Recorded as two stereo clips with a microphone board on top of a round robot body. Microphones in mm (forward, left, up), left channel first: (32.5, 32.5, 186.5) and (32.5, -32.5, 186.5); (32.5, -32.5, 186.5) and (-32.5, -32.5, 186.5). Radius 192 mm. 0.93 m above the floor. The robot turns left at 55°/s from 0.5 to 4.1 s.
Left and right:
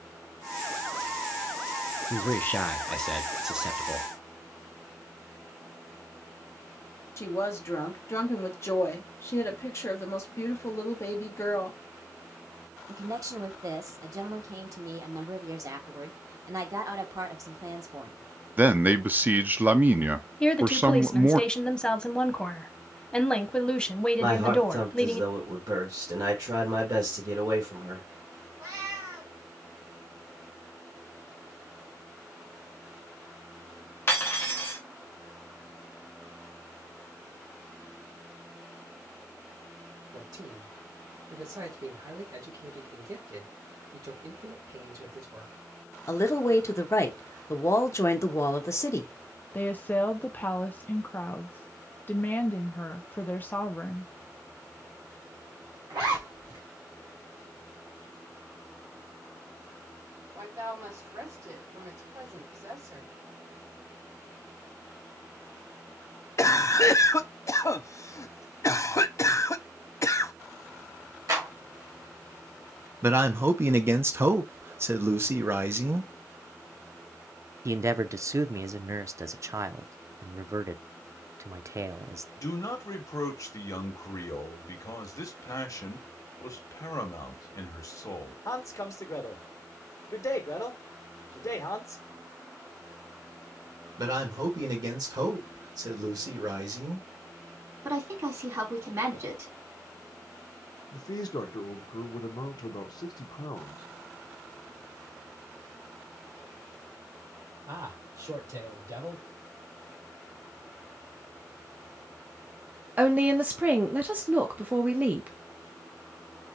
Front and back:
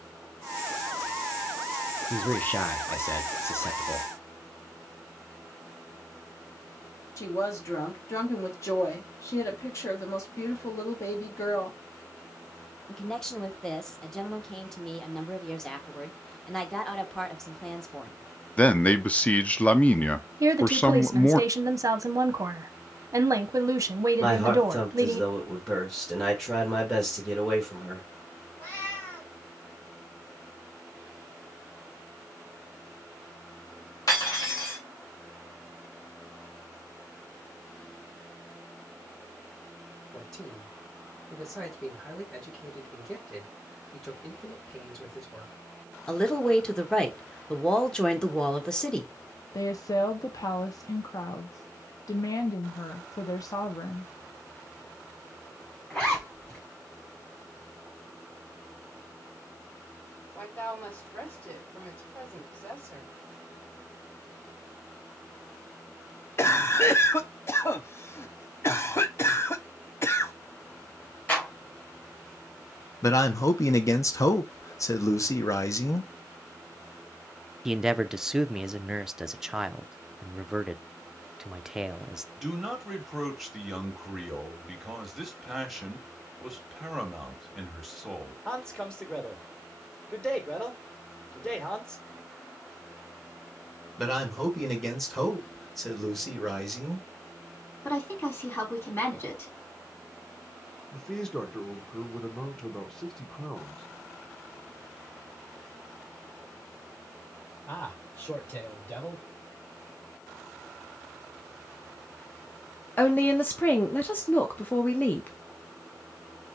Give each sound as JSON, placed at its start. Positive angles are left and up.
{"t": 2.1, "sound": "a man speaking", "azimuth_deg": 65, "distance_m": 0.7}
{"t": 7.2, "sound": "a woman speaking", "azimuth_deg": 45, "distance_m": 1.3}
{"t": 12.9, "sound": "a woman speaking", "azimuth_deg": -80, "distance_m": 1.3}
{"t": 18.6, "sound": "a man speaking", "azimuth_deg": -55, "distance_m": 0.7}
{"t": 20.4, "sound": "a woman speaking", "azimuth_deg": 165, "distance_m": 0.7}
{"t": 24.2, "sound": "a man speaking", "azimuth_deg": -85, "distance_m": 1.6}
{"t": 28.6, "sound": "a cat meowing", "azimuth_deg": -55, "distance_m": 3.0}
{"t": 34.1, "sound": "cutlery clinking", "azimuth_deg": 35, "distance_m": 0.9}
{"t": 40.1, "sound": "a man speaking", "azimuth_deg": -80, "distance_m": 1.9}
{"t": 46.1, "sound": "a woman speaking", "azimuth_deg": 75, "distance_m": 1.0}
{"t": 49.5, "sound": "a woman speaking", "azimuth_deg": 30, "distance_m": 0.7}
{"t": 55.9, "sound": "a zipper", "azimuth_deg": -75, "distance_m": 1.8}
{"t": 60.3, "sound": "a woman speaking", "azimuth_deg": -55, "distance_m": 3.0}
{"t": 66.4, "sound": "a cough", "azimuth_deg": 50, "distance_m": 0.6}
{"t": 71.3, "sound": "a clap", "azimuth_deg": -65, "distance_m": 1.8}
{"t": 73.0, "sound": "a man speaking", "azimuth_deg": -40, "distance_m": 0.8}
{"t": 77.7, "sound": "a man speaking", "azimuth_deg": -100, "distance_m": 0.6}
{"t": 82.4, "sound": "a man speaking", "azimuth_deg": 90, "distance_m": 1.4}
{"t": 88.5, "sound": "a man speaking", "azimuth_deg": 75, "distance_m": 1.5}
{"t": 94.0, "sound": "a man speaking", "azimuth_deg": -85, "distance_m": 1.7}
{"t": 97.8, "sound": "a woman speaking", "azimuth_deg": -50, "distance_m": 3.0}
{"t": 100.9, "sound": "a man speaking", "azimuth_deg": 85, "distance_m": 0.7}
{"t": 107.7, "sound": "a man speaking", "azimuth_deg": -65, "distance_m": 3.0}
{"t": 113.0, "sound": "a woman speaking", "azimuth_deg": -45, "distance_m": 0.8}